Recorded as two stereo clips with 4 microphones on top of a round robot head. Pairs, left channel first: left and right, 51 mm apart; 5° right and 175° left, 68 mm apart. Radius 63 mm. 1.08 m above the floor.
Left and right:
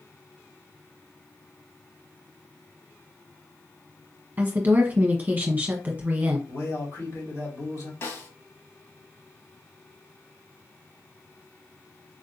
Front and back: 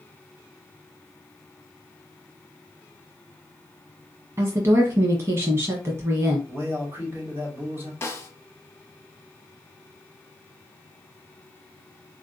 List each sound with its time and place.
4.4 s a woman speaking: 140° right, 0.9 m
6.5 s a man speaking: 115° left, 2.5 m
8.0 s a snare drum: 50° left, 1.2 m